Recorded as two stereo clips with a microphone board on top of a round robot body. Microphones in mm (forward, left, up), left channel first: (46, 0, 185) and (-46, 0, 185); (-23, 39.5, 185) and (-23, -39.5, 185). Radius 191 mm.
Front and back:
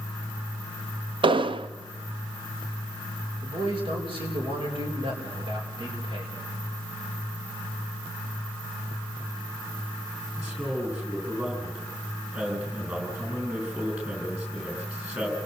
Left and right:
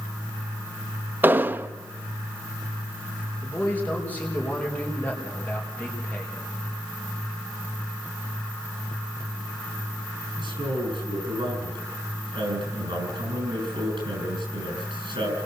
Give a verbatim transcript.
The boys don't seem to want to do nothing about big pay. So, for the run, and the run commonly full attendance with a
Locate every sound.
1.2 s an explosion: 155° right, 1.0 m
3.4 s a man speaking: 160° left, 5.5 m
10.4 s a man speaking: 110° right, 7.5 m